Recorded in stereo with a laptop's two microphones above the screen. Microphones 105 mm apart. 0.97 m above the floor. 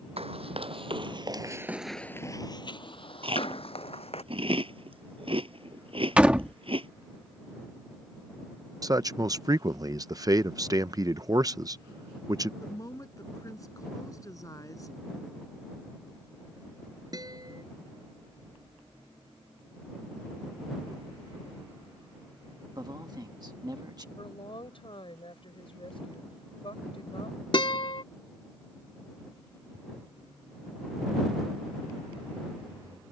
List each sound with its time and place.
0.2 s running footsteps: 70° right (ahead or behind); by 4.2 s 70° left (ahead or behind)
3.2 s chewing: 60° right (ahead or behind)
6.2 s a door slam: 10° right (ahead or behind)
8.8 s a man speaking: 35° right (ahead or behind)
12.6 s a woman speaking: 35° left (ahead or behind)
17.1 s a guitar: 40° right (ahead or behind)
22.8 s a man speaking: 40° right (ahead or behind)
24.2 s a woman speaking: 60° left (ahead or behind)
27.5 s a guitar: 50° left (ahead or behind)